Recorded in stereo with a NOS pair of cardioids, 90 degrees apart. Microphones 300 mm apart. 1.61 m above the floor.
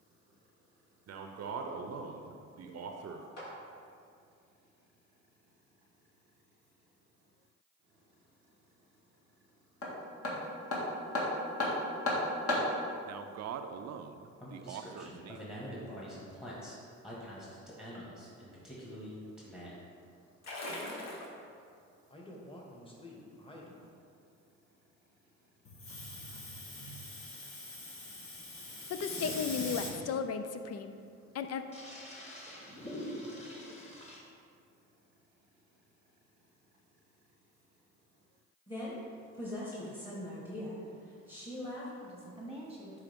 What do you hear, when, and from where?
1.1 s a man speaking: 55° right, 0.7 m
3.4 s a clap: 60° left, 2.5 m
9.8 s hammering: 50° left, 1.8 m
13.1 s a man speaking: 65° right, 0.5 m
14.4 s a man speaking: 20° left, 1.7 m
20.4 s a splash: 60° left, 1.4 m
22.1 s a man speaking: 20° left, 1.4 m
25.6 s a hiss: 50° left, 1.7 m
28.9 s a woman speaking: 55° left, 0.5 m
31.7 s a toilet flushing: 20° left, 1.6 m
38.7 s a woman speaking: 15° left, 1.4 m
42.0 s a woman speaking: 10° right, 1.1 m